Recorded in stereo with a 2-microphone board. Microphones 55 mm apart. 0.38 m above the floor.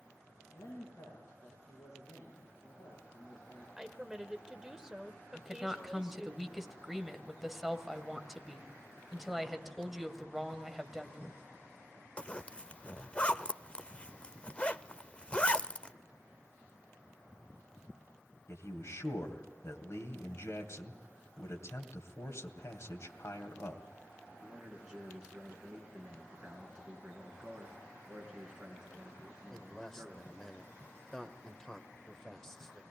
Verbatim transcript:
I permitted it to do so. I could not come to the weakest agreement with the self I want to be, until I had told you of the wrong I have done you. Yet he was sure that Lee and Jackson would attempt to force a passage higher up. I wondered if Jerry was really big and the balance to be bringing the car, or if he was trying to... It lasted a minute. Dot and Tom were fast asleep.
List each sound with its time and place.
0.5 s a man speaking: 70° left (ahead or behind), 7 m
3.8 s a woman speaking: 10° right (ahead or behind), 1.4 m
5.3 s a woman speaking: 5° right (ahead or behind), 1.9 m
12.2 s a zipper: 20° left (ahead or behind), 0.6 m
18.5 s a man speaking: 60° left (ahead or behind), 2.5 m
24.4 s a man speaking: 15° right (ahead or behind), 4 m
29.5 s a man speaking: 10° left (ahead or behind), 1.2 m